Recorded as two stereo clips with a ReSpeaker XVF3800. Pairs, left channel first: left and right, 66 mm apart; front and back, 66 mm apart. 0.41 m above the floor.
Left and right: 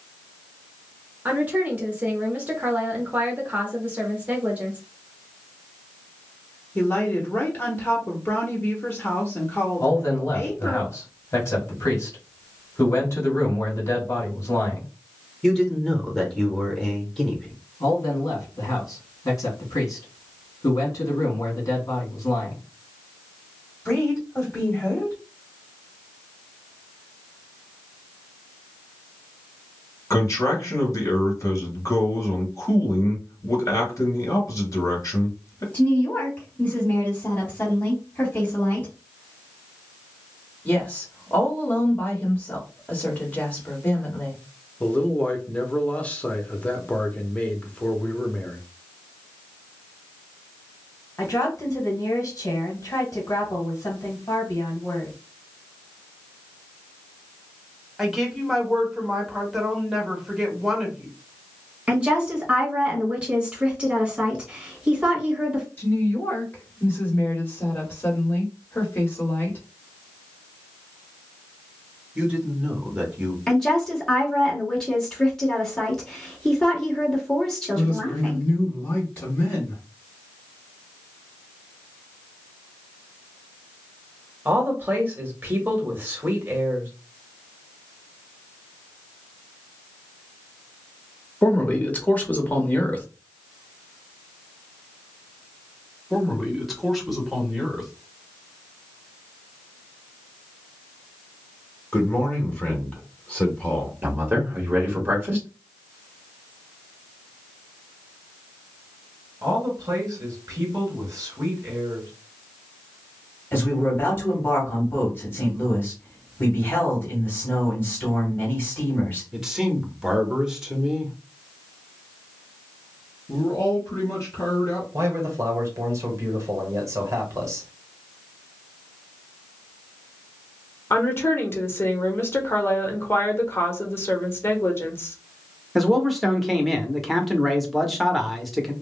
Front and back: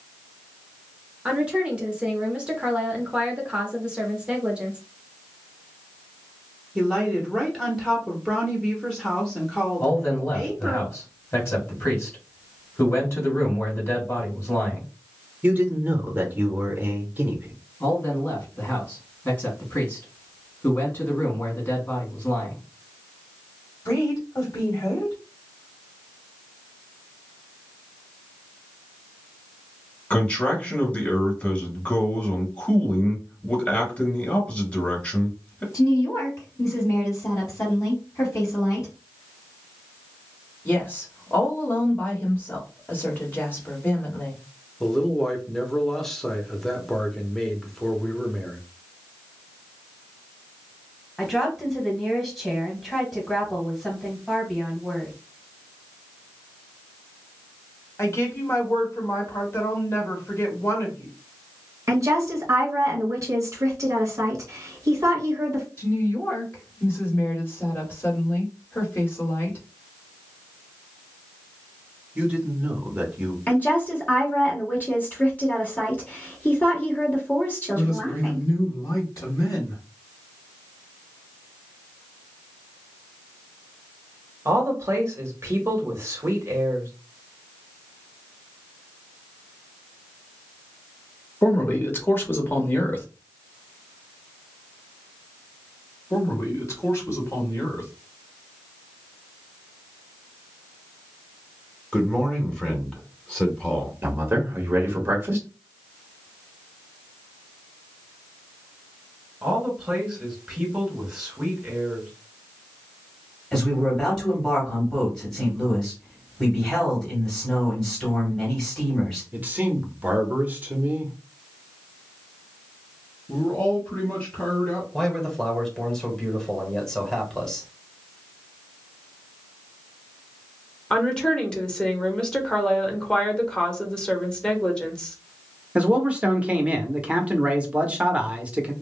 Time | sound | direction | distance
1.2 | a woman speaking | 125° right | 0.8 m
6.8 | a woman speaking | 80° left | 0.9 m
9.8 | a man speaking | 45° left | 2 m
15.4 | a man speaking | 170° left | 0.9 m
17.8 | a man speaking | 55° left | 3 m
23.9 | a woman speaking | 30° left | 2.5 m
30.1 | a man speaking | 65° left | 2 m
35.7 | a woman speaking | 25° left | 3 m
40.6 | a woman speaking | 40° left | 1.3 m
44.8 | a man speaking | 80° left | 0.7 m
51.2 | a woman speaking | 75° left | 1.4 m
58.0 | a woman speaking | 10° right | 1.5 m
61.9 | a woman speaking | 160° right | 1.6 m
65.8 | a woman speaking | 40° left | 1.6 m
72.2 | a man speaking | 135° right | 0.9 m
73.5 | a woman speaking | 15° left | 1.4 m
77.7 | a man speaking | 35° left | 2.5 m
84.5 | a man speaking | 145° right | 1.3 m
91.4 | a man speaking | 35° left | 1.0 m
96.1 | a man speaking | straight ahead | 1.7 m
101.9 | a man speaking | 60° left | 1.4 m
104.0 | a man speaking | 135° right | 1.3 m
109.4 | a man speaking | 105° right | 1.9 m
113.5 | a man speaking | 70° left | 1.6 m
119.3 | a man speaking | 165° right | 0.8 m
123.3 | a man speaking | 60° left | 2.5 m
124.9 | a man speaking | 80° right | 1.2 m
130.9 | a woman speaking | 70° left | 0.9 m
135.8 | a man speaking | 175° left | 0.7 m